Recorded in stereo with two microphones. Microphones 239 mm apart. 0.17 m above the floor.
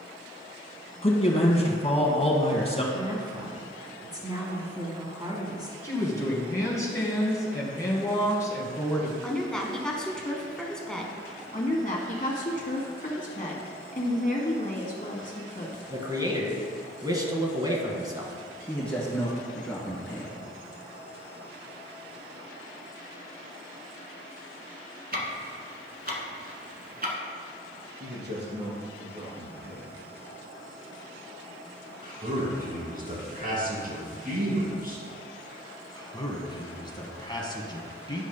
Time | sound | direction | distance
1.0 | a man speaking | 25° left (ahead or behind) | 1.4 m
2.9 | a woman speaking | 15° right (ahead or behind) | 1.1 m
5.8 | a woman speaking | 15° left (ahead or behind) | 1.8 m
9.2 | a woman speaking | 5° left (ahead or behind) | 1.2 m
11.5 | a woman speaking | 35° left (ahead or behind) | 1.6 m
15.9 | a man speaking | 15° right (ahead or behind) | 1.1 m
18.7 | a man speaking | 5° left (ahead or behind) | 3 m
25.1 | ticking | 40° right (ahead or behind) | 1.3 m
28.0 | a man speaking | 45° right (ahead or behind) | 2.5 m
32.0 | a man speaking | 35° right (ahead or behind) | 2.5 m
36.0 | a man speaking | 20° left (ahead or behind) | 1.1 m